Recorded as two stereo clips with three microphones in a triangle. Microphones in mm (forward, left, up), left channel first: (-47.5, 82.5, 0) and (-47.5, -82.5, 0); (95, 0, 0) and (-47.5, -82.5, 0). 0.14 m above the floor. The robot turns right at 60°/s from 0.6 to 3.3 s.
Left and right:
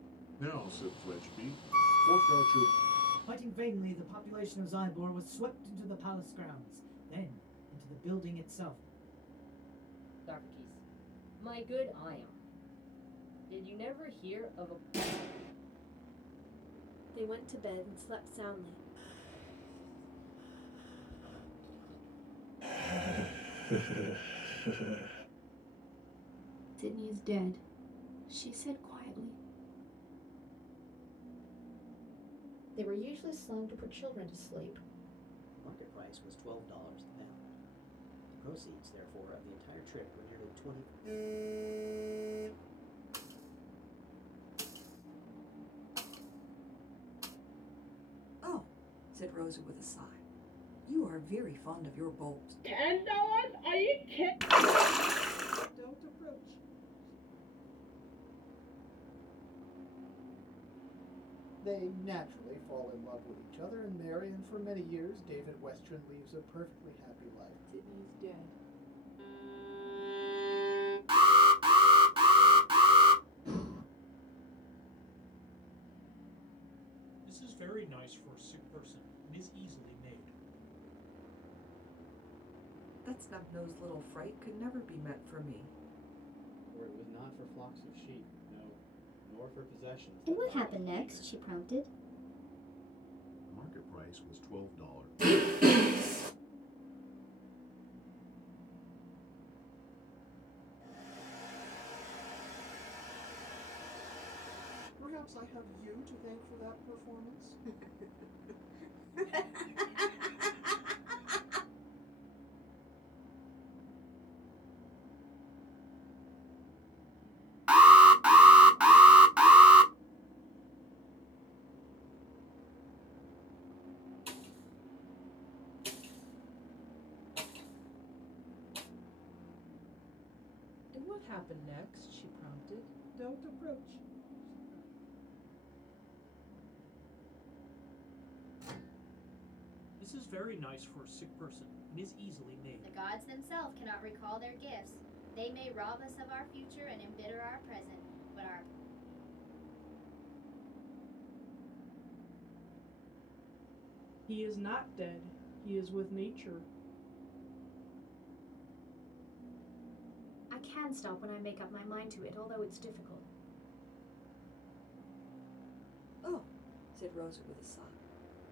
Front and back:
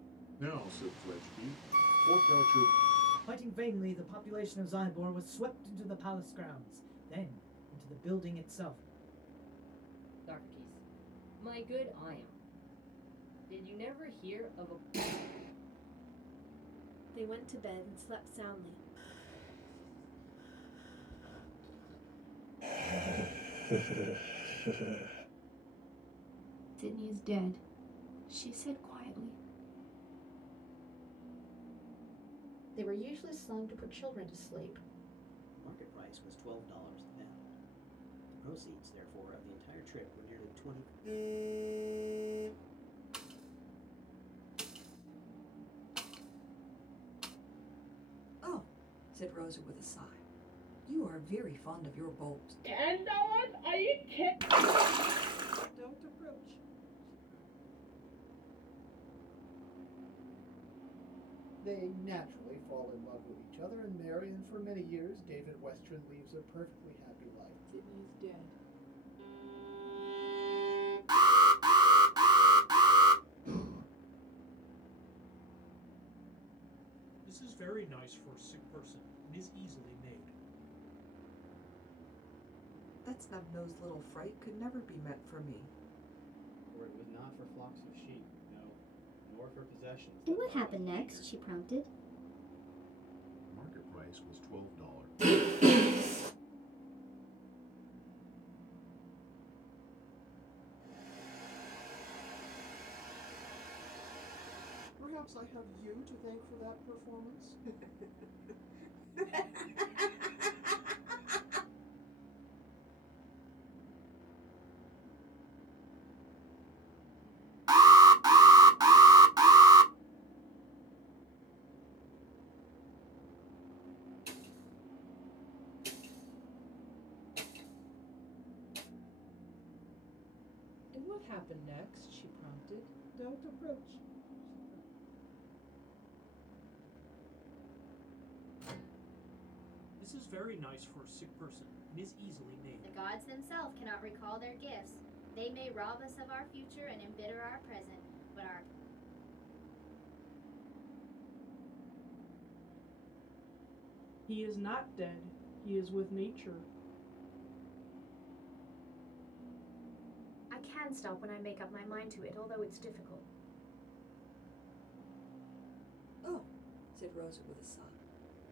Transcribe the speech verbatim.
Now, said Fletchby, fork out your... Fighting vainly, the population of Zybor was swept into the palace grounds, then into the building itself. Socrates, my good Ion, did you never hear of a... They went to bed and slept soundly. Sydney is dead, she said quietly. They were usually slung to put children to sleep. Market price was twelve dollars a pound. The proceeds, therefore, of the entire trip were nearly twenty. Oh, said Rosa with a sigh. You are very fond of your bowls. Stand on? Are you kidding? Don't approach. They naturally fall in love with each other and marry, and for many years, David Western leaves a perfectly happy life. Sydney's dead. This is very nice for a sick person, and is easily made. That snub-nosed little fright could never be meant for me. For it was not for flocks of sheep, no, nor for possessions. And what happened next? She prompted. The market price was twelve dollars. Perhaps I have you to thank for that performance? And what happened next? She prompted. Don't approach. This is very nice for a sick person, and is easily made. The gods themselves cannot recall their gifts. They may rob us of our future and embitter our present, but our... He is not dead. He is with nature. I can stop when I make up my mind to it, although it's difficult. Oh, said Rosa with a sigh.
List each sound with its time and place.
0.4 s a man speaking: 145° left, 1.2 m; by 2.7 s 90° right, 1.2 m
1.7 s a flute: 10° right, 0.5 m; by 3.2 s 80° left, 0.5 m
3.3 s a man speaking: 70° right, 1.5 m
10.3 s a man speaking: 140° right, 3 m
14.9 s a gunshot: 165° right, 2.5 m
17.1 s a woman speaking: 130° right, 1.5 m
19.0 s whispering: 40° left, 1.7 m
22.6 s laughter: 140° right, 2.5 m
26.8 s a woman speaking: 70° right, 1.8 m
32.8 s a woman speaking: 55° right, 2 m
35.6 s a man speaking: 130° right, 1.5 m
41.0 s a phone buzzing: 115° right, 2.5 m
43.1 s a pop: 70° right, 0.5 m
48.4 s a woman speaking: 40° right, 1.6 m
52.6 s a shout: 95° right, 2.5 m
54.4 s a splash: 175° right, 0.6 m
55.8 s a woman speaking: 120° left, 1.4 m
61.6 s a man speaking: 145° right, 3 m
67.7 s a woman speaking: 115° right, 2.5 m
69.2 s a violin: 170° right, 1.1 m
71.1 s an alarm: 110° right, 1.3 m
73.5 s breathing: 150° right, 3 m
77.2 s a man speaking: 40° right, 2 m
83.0 s a woman speaking: 20° right, 1.2 m
86.7 s a man speaking: 135° right, 2.5 m
90.3 s a woman speaking: 115° right, 1.4 m
93.5 s a man speaking: 150° left, 1.4 m
95.2 s throat clearing: 110° right, 1.7 m
100.8 s a hair dryer: 125° right, 2.5 m
105.0 s a woman speaking: 115° right, 2.5 m
107.7 s laughter: 150° right, 2.5 m
117.7 s an alarm: 160° right, 0.7 m
124.3 s a pop: 140° right, 1.9 m
130.9 s a woman speaking: 135° right, 2.5 m
133.2 s a woman speaking: 25° right, 1.9 m
138.6 s a microwave: 45° right, 1.4 m
140.0 s a man speaking: 155° left, 1.4 m
142.8 s a woman speaking: 45° right, 2 m
154.3 s a woman speaking: 45° right, 1.6 m
160.5 s a woman speaking: 65° left, 1.3 m
166.2 s a woman speaking: 135° right, 3 m